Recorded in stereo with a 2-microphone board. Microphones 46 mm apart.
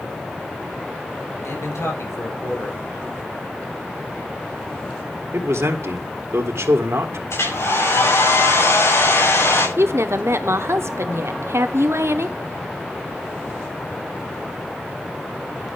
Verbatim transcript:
They'd been talking for a quarter. It was empty, though the children knocked. You've never met my husband yet, have you, Annie?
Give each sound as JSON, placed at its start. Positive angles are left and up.
{"t": 1.4, "sound": "a man speaking", "side_deg": 80, "distance_m": 6.0}
{"t": 5.3, "sound": "a man speaking", "side_deg": -85, "distance_m": 1.8}
{"t": 7.3, "sound": "a hair dryer", "side_deg": 75, "distance_m": 6.5}
{"t": 9.8, "sound": "a woman speaking", "side_deg": -70, "distance_m": 1.1}